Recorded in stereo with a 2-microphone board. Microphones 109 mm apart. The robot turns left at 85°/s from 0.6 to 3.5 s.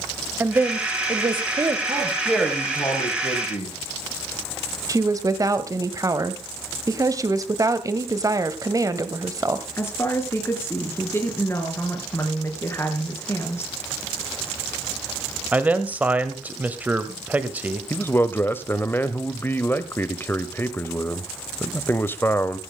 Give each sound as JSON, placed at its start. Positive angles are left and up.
{"t": 0.4, "sound": "a woman speaking", "azimuth_deg": -30, "distance_m": 1.2}
{"t": 1.9, "sound": "a man speaking", "azimuth_deg": -135, "distance_m": 4.5}
{"t": 4.9, "sound": "a woman speaking", "side_deg": -30, "distance_m": 1.3}
{"t": 9.8, "sound": "a woman speaking", "side_deg": 20, "distance_m": 3.5}
{"t": 15.5, "sound": "a man speaking", "side_deg": -15, "distance_m": 1.3}
{"t": 17.9, "sound": "a man speaking", "side_deg": 20, "distance_m": 0.9}